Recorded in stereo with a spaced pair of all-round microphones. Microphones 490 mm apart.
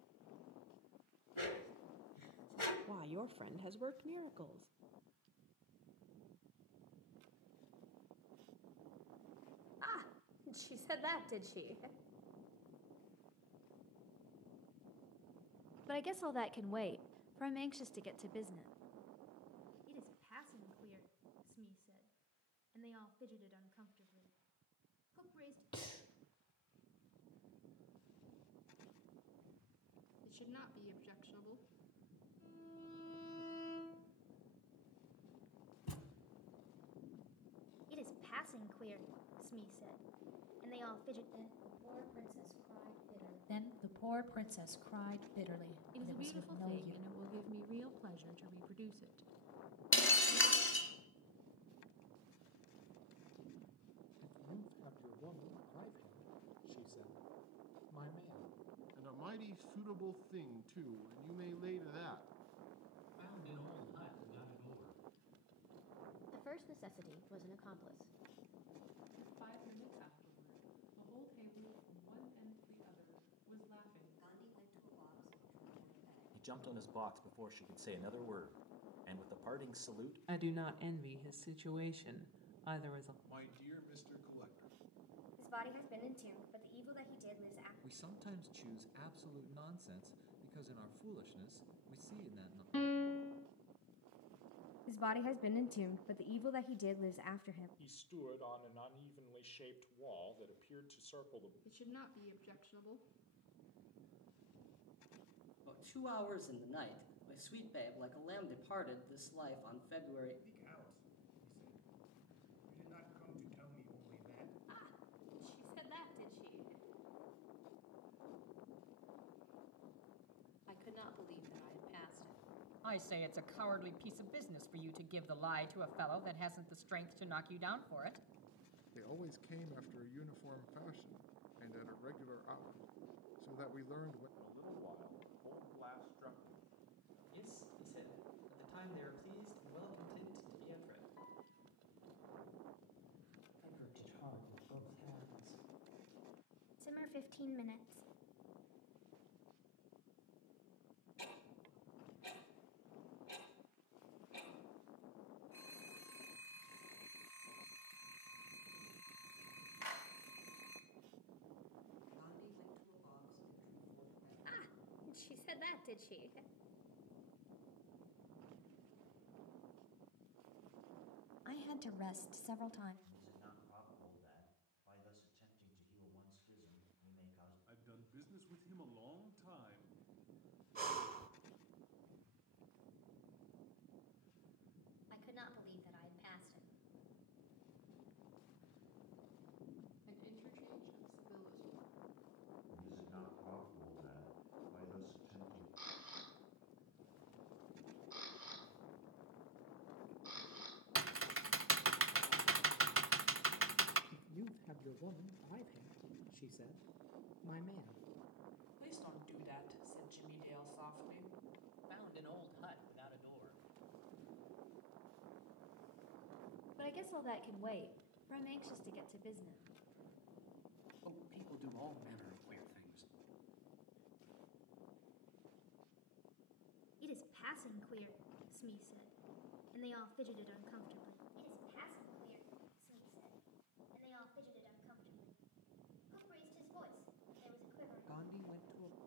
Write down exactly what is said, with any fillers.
Why, your friend has worked miracles. Ah, she said that, did she? But I guess all that can wait, for I'm anxious to get to business. It is passing queer, Smee said, and they all fidgeted uncomfortably. Hook raised... It should not be objectionable. It is passing queer, Smee said, and they all fidgeted. Then the poor princess cried bitterly. Then the poor princess cried bitterly. It is a beautiful no thing, and it will give me real pleasure to reproduce it. If you have your woman, I've had, she said, my man. And a mighty suitable thing, too, and you may lay to that. Found in old hut and got it over. The first necessity was an accomplice. Five minutes afterward, the whole table from one end to the other was laughing. Gandhi went to a box and tried to bag. He jumped on his box before she could say another word, and with a parting salute... I do not envy his situation, either as a... My dear Mister Collector. His body has been entombed, but the evil that he did lives after. We sometimes choose absolute nonsense because in our foolishness, we see in that nonsense. His body has been entombed, but the evil that he did lives after him. He stood on an unevenly shaped wall that appeared to circle the... It should not be objectionable. About two hours in the night, my sweet babe, like a lamb, departed this life on February... Speak out, he said. You did not come to tell me only that. Ah, she said that, did she? I could not believe that I had passed it. I say it's a cowardly piece of business for you to give the lie to a fellow that hasn't the strength to knock you down for it. They always came after a uniform fashion and at a regular hour, so that we learned what... In a little while, a cold blast struck me. Yes, he said. At the time they were pleased and well content to be at rest. I gripped it hard with both hands. Simmer fifteen minutes. She said that, did she? I had to rest several times. Is it not probable that, by thus attempting to heal one's schism, we may cause... I've done business with him a long time. I could not believe that I had passed him. An interchange of civility. Is it not probable that, by thus attempting... If you have your woman, I've had, she said. My man. Please don't do that, said Jimmy Dale softly. Found an old hut without a door. But I guess all that can wait, for I'm anxious to get to business. Oh, people do all manner of queer things. It is passing queer, Smee said, and they all fidgeted uncomfortably. It is passing queer, Smee said, and they all fidgeted uncomfortably. Cook raised his voice. There was a quiver. Gandhi went to a...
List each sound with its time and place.
1.4 s a dog barking: 80° left, 4 m; by 2.8 s 70° left (ahead or behind), 2.0 m
2.9 s a woman speaking: 10° right (ahead or behind), 0.5 m
9.8 s a woman speaking: 5° right (ahead or behind), 1.0 m
15.9 s a woman speaking: centre (ahead or behind), 0.5 m
19.9 s a woman speaking: 5° right (ahead or behind), 1.6 m
25.7 s breathing: 10° left (ahead or behind), 3 m
30.2 s a woman speaking: 30° left (ahead or behind), 1.5 m
32.4 s a violin: 35° left (ahead or behind), 8.5 m
35.9 s a thud: 45° left (ahead or behind), 1.6 m
37.9 s a woman speaking: centre (ahead or behind), 1.2 m
41.3 s a woman speaking: 5° right (ahead or behind), 4.5 m
43.5 s a woman speaking: 65° left (ahead or behind), 1.4 m
45.9 s a woman speaking: 30° right (ahead or behind), 1.0 m
49.9 s breaking glass: 25° left (ahead or behind), 3 m
54.2 s a man speaking: 10° left (ahead or behind), 1.4 m
59.0 s a man speaking: 35° right (ahead or behind), 0.9 m
63.2 s a man speaking: 25° left (ahead or behind), 9.5 m
66.3 s a woman speaking: centre (ahead or behind), 0.7 m
69.2 s a woman speaking: 60° left (ahead or behind), 2.5 m
74.2 s a woman speaking: 40° left (ahead or behind), 8 m
76.3 s a man speaking: 10° right (ahead or behind), 1.2 m
80.3 s a woman speaking: 10° right (ahead or behind), 1.0 m
83.2 s a man speaking: 75° left (ahead or behind), 2.5 m
85.4 s a woman speaking: 70° left (ahead or behind), 2.5 m
87.8 s a man speaking: 20° right (ahead or behind), 1.2 m
92.7 s a piano: 50° left (ahead or behind), 1.9 m
94.9 s a woman speaking: 45° left (ahead or behind), 0.5 m
97.8 s a man speaking: 10° left (ahead or behind), 1.5 m
101.7 s a woman speaking: 30° left (ahead or behind), 1.4 m
105.7 s a man speaking: 25° left (ahead or behind), 2.5 m
110.4 s a man speaking: centre (ahead or behind), 5 m
114.7 s a woman speaking: 35° left (ahead or behind), 2.5 m
120.7 s a woman speaking: 15° left (ahead or behind), 2 m
122.8 s a woman speaking: 40° right (ahead or behind), 0.6 m
128.9 s a man speaking: 25° left (ahead or behind), 0.6 m
134.4 s a man speaking: 75° left (ahead or behind), 1.2 m
137.3 s a man speaking: 10° left (ahead or behind), 4 m
141.2 s a piano: 45° left (ahead or behind), 3.5 m
143.6 s a woman speaking: 70° left (ahead or behind), 2 m
146.8 s a woman speaking: 65° left (ahead or behind), 1.1 m
151.2 s ticking: 60° left (ahead or behind), 6 m
155.5 s a phone ringing: 5° left (ahead or behind), 3 m
159.8 s a clap: 50° left (ahead or behind), 5 m
162.2 s a woman speaking: 25° left (ahead or behind), 8.5 m
164.4 s a woman speaking: 15° left (ahead or behind), 1.0 m
171.4 s a woman speaking: 60° left (ahead or behind), 1.1 m
173.0 s a man speaking: 65° left (ahead or behind), 4.5 m
177.7 s a man speaking: 5° right (ahead or behind), 2 m
180.8 s breathing: 20° right (ahead or behind), 1.2 m
185.1 s a woman speaking: 70° left (ahead or behind), 3.5 m
190.1 s a woman speaking: 5° left (ahead or behind), 3 m
192.7 s a man speaking: 5° left (ahead or behind), 5 m
195.8 s a camera shutter: centre (ahead or behind), 9.5 m
200.9 s typing on a keyboard: 30° right (ahead or behind), 0.7 m
204.1 s a man speaking: 15° left (ahead or behind), 0.9 m
208.8 s a woman speaking: 45° left (ahead or behind), 4 m
211.9 s a man speaking: 75° left (ahead or behind), 2.5 m
216.8 s a woman speaking: 15° left (ahead or behind), 1.5 m
221.1 s a man speaking: 65° left (ahead or behind), 2 m
227.0 s a woman speaking: 25° left (ahead or behind), 1.6 m
231.4 s a woman speaking: 85° left, 6 m
238.1 s a woman speaking: 55° left (ahead or behind), 0.9 m